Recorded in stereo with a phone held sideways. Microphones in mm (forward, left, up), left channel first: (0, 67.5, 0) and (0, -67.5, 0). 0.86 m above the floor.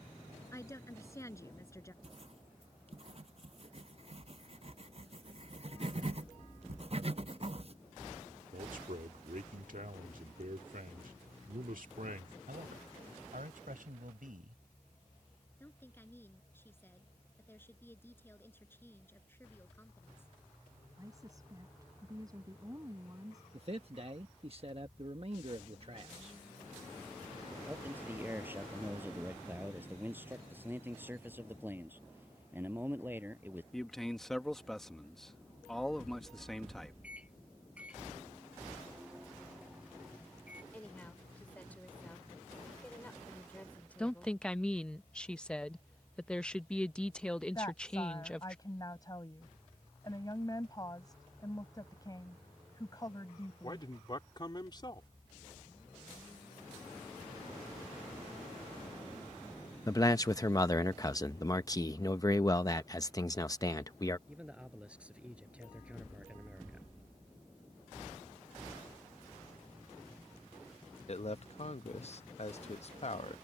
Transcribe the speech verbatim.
I don't understand you, Mister Jekyll. Outspread, raking talons and bared fangs, Luna sprang. Hello. Our expression will be... Don't think I mean, she said, that there should be a detailed interchange of trivial compliments. I suspect these are the only ones. The fifth day, he set up the remainder of the traps. Up into the air shot the nose of the red cloud as the wind struck the slanting surface of the plains, and a moment later it was... He obtained several specimens, all of much the same type. Anyhow, he said to herself, getting up from the dressing table... Don't think I mean, she said, that there should be a detailed interchange that, sire, of... I can now tell you. And the young man paused and looked at the king, who colored deeply. Why didn't Buck come himself? But Blanche, with her mother and her cousin, the Marquis, know very well that, as things now stand, we are... Even the obelisks of Egypt have their counterpart in America. It left Congress as to its power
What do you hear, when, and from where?
0.5 s a woman speaking: 20° left (ahead or behind)
2.0 s writing: 45° right (ahead or behind)
8.5 s a man speaking: 75° right (ahead or behind)
12.5 s a man speaking: 80° right
15.6 s a woman speaking: 15° left (ahead or behind)
21.0 s a woman speaking: 25° right (ahead or behind)
23.5 s a man speaking: 45° right (ahead or behind)
27.7 s a man speaking: 15° right (ahead or behind)
33.7 s a man speaking: 5° left (ahead or behind)
37.0 s a microwave: 10° right (ahead or behind)
40.7 s a woman speaking: 10° left (ahead or behind)
44.0 s a woman speaking: 5° left (ahead or behind)
47.5 s a woman speaking: 30° left (ahead or behind)
53.6 s a man speaking: 30° left (ahead or behind)
59.9 s a man speaking: 25° left (ahead or behind)
64.3 s a man speaking: 10° right (ahead or behind)
71.1 s a man speaking: 50° left (ahead or behind)